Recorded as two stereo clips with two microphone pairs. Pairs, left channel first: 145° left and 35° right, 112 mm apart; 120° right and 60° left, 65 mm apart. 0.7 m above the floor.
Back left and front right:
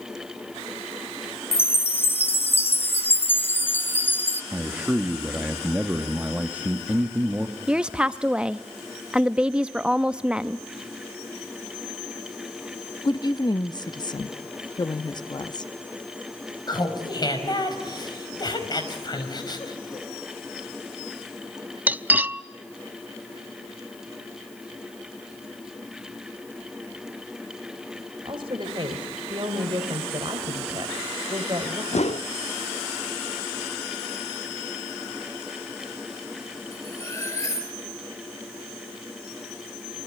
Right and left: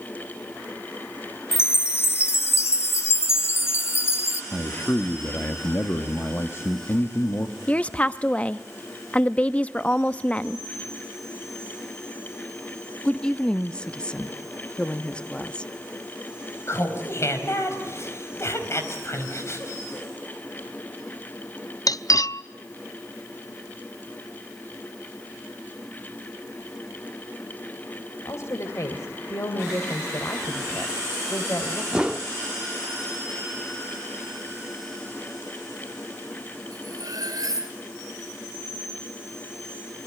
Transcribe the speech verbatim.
I assure you that I have never in my life seen anything more... Years passed away, and the babies were almost men. Good evening, citizen, filling his glass. Oh, yeah, that, that, that's fun. As for the face, the only difference that I could detect was that look.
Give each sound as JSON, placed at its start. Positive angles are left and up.
{"t": 1.5, "sound": "a chime", "azimuth_deg": -155, "distance_m": 0.7}
{"t": 4.5, "sound": "a man speaking", "azimuth_deg": -110, "distance_m": 1.4}
{"t": 7.7, "sound": "a woman speaking", "azimuth_deg": -105, "distance_m": 0.6}
{"t": 13.1, "sound": "a woman speaking", "azimuth_deg": 165, "distance_m": 0.7}
{"t": 16.7, "sound": "laughter", "azimuth_deg": -170, "distance_m": 4.5}
{"t": 21.9, "sound": "cutlery clinking", "azimuth_deg": -110, "distance_m": 0.5}
{"t": 28.2, "sound": "a woman speaking", "azimuth_deg": -80, "distance_m": 2.5}
{"t": 31.9, "sound": "a whoosh", "azimuth_deg": 130, "distance_m": 0.5}
{"t": 36.7, "sound": "cutlery clinking", "azimuth_deg": 85, "distance_m": 7.0}